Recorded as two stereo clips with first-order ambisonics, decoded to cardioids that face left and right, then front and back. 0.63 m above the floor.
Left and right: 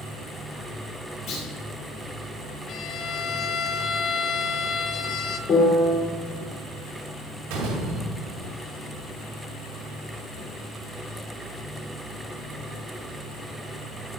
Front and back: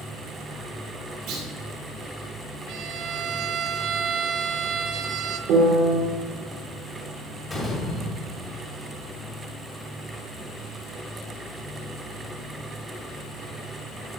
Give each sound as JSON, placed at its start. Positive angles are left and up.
{"t": 1.3, "sound": "a clunk", "azimuth_deg": 140, "distance_m": 3.5}
{"t": 2.7, "sound": "a violin", "azimuth_deg": 135, "distance_m": 1.3}
{"t": 5.5, "sound": "a piano", "azimuth_deg": 150, "distance_m": 1.9}
{"t": 7.5, "sound": "a door slam", "azimuth_deg": -75, "distance_m": 2.0}